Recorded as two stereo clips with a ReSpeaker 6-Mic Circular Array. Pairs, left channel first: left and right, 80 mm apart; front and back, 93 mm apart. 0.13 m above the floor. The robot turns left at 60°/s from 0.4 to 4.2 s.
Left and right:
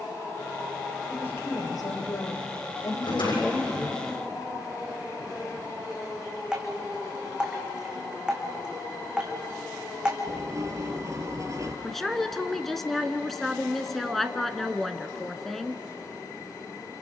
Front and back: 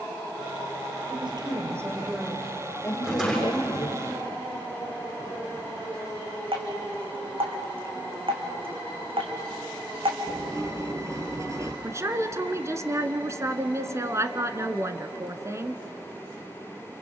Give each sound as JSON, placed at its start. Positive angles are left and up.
{"t": 1.1, "sound": "a woman speaking", "azimuth_deg": 165, "distance_m": 3.0}
{"t": 3.0, "sound": "a rattle", "azimuth_deg": 105, "distance_m": 7.5}
{"t": 6.5, "sound": "dripping", "azimuth_deg": -170, "distance_m": 3.0}
{"t": 10.3, "sound": "writing", "azimuth_deg": -130, "distance_m": 1.8}
{"t": 11.8, "sound": "a woman speaking", "azimuth_deg": 175, "distance_m": 1.2}